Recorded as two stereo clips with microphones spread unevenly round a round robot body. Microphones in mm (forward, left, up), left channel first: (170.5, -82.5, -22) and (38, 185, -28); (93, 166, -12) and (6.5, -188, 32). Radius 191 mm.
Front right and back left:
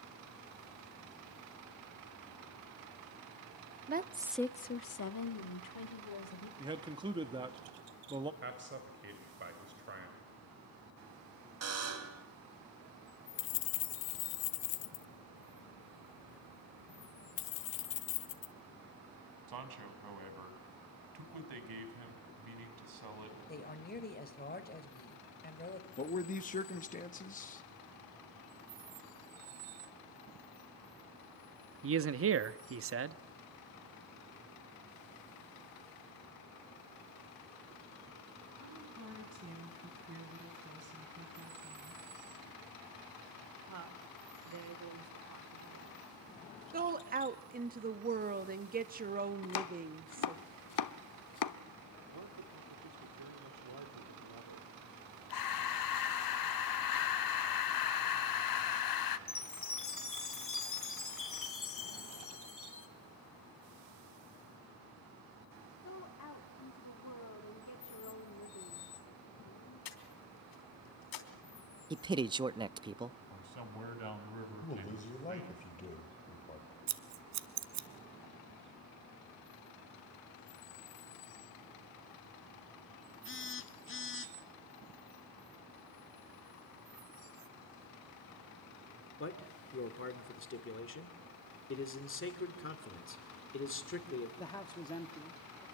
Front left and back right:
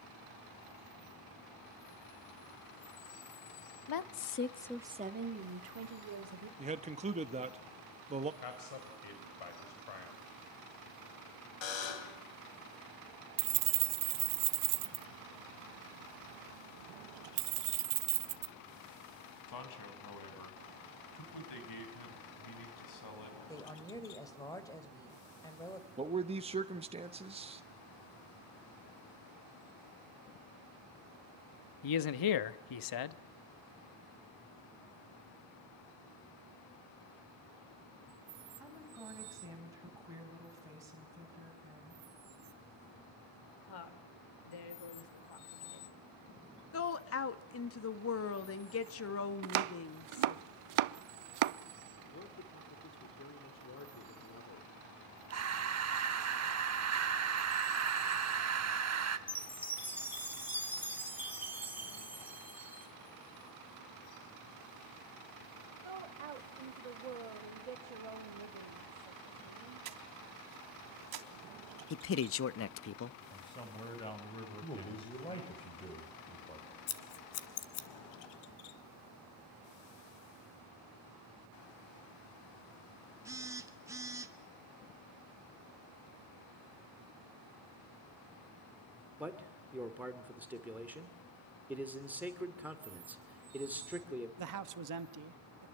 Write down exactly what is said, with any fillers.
About six or seven and twenty years ago. He had concluded that the law got suffocated by his triumph. Sancho, however, took what they gave him, meaning to sell it. They are nearly as large as we, and relative. What were these circumstances? He isn't here, he said. Go out into the world and get your own living. So. He pitied short-necked people. Somewhere down the river. You'll lose your life if you do. But, your pardon for the stipulation, it is in sacred confidence. It is strictly a... The house was empty.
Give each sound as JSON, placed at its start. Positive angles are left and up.
{"t": 3.9, "sound": "a woman speaking", "azimuth_deg": 60, "distance_m": 1.3}
{"t": 6.6, "sound": "a man speaking", "azimuth_deg": -175, "distance_m": 0.9}
{"t": 8.4, "sound": "a man speaking", "azimuth_deg": 65, "distance_m": 3.5}
{"t": 11.6, "sound": "a buzzer", "azimuth_deg": 80, "distance_m": 3.5}
{"t": 13.4, "sound": "keys jangling", "azimuth_deg": -105, "distance_m": 0.9}
{"t": 19.5, "sound": "a man speaking", "azimuth_deg": 120, "distance_m": 4.5}
{"t": 23.5, "sound": "a woman speaking", "azimuth_deg": -5, "distance_m": 3.0}
{"t": 26.0, "sound": "a man speaking", "azimuth_deg": -30, "distance_m": 1.0}
{"t": 31.8, "sound": "a man speaking", "azimuth_deg": 80, "distance_m": 0.8}
{"t": 38.6, "sound": "a woman speaking", "azimuth_deg": 175, "distance_m": 4.5}
{"t": 43.7, "sound": "a woman speaking", "azimuth_deg": 95, "distance_m": 2.5}
{"t": 46.7, "sound": "a woman speaking", "azimuth_deg": 70, "distance_m": 1.3}
{"t": 49.4, "sound": "chopping", "azimuth_deg": -105, "distance_m": 0.7}
{"t": 52.1, "sound": "a man speaking", "azimuth_deg": 135, "distance_m": 1.8}
{"t": 55.3, "sound": "breathing", "azimuth_deg": -55, "distance_m": 1.3}
{"t": 59.3, "sound": "a chime", "azimuth_deg": -15, "distance_m": 3.0}
{"t": 65.8, "sound": "a woman speaking", "azimuth_deg": -115, "distance_m": 1.3}
{"t": 69.8, "sound": "breathing", "azimuth_deg": -65, "distance_m": 3.5}
{"t": 71.9, "sound": "a man speaking", "azimuth_deg": 45, "distance_m": 0.5}
{"t": 73.3, "sound": "a man speaking", "azimuth_deg": 155, "distance_m": 3.5}
{"t": 74.6, "sound": "a man speaking", "azimuth_deg": 0, "distance_m": 3.5}
{"t": 76.9, "sound": "scissors", "azimuth_deg": 135, "distance_m": 1.6}
{"t": 83.2, "sound": "a phone buzzing", "azimuth_deg": -20, "distance_m": 1.8}
{"t": 89.2, "sound": "a man speaking", "azimuth_deg": -15, "distance_m": 2.5}
{"t": 94.4, "sound": "a man speaking", "azimuth_deg": -140, "distance_m": 1.1}